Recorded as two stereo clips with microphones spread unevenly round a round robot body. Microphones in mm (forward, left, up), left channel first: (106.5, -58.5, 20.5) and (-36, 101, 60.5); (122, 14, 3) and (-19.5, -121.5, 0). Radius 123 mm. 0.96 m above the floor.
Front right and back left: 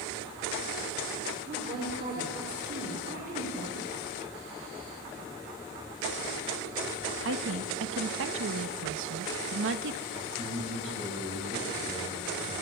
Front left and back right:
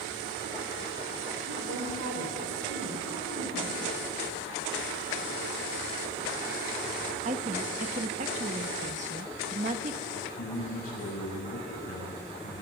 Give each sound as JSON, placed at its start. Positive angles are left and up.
{"t": 1.5, "sound": "a woman speaking", "azimuth_deg": -165, "distance_m": 4.0}
{"t": 7.2, "sound": "a woman speaking", "azimuth_deg": 165, "distance_m": 1.2}
{"t": 10.1, "sound": "a man speaking", "azimuth_deg": 70, "distance_m": 8.0}